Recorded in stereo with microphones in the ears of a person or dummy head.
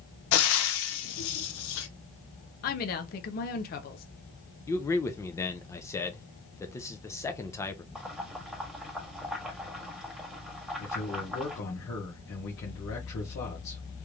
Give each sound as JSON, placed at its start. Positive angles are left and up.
{"t": 0.3, "sound": "frying", "side_deg": 75, "distance_m": 0.6}
{"t": 2.6, "sound": "a woman speaking", "side_deg": 50, "distance_m": 0.8}
{"t": 4.7, "sound": "a man speaking", "side_deg": 15, "distance_m": 0.6}
{"t": 8.0, "sound": "boiling", "side_deg": -5, "distance_m": 1.5}
{"t": 10.8, "sound": "a man speaking", "side_deg": 55, "distance_m": 1.3}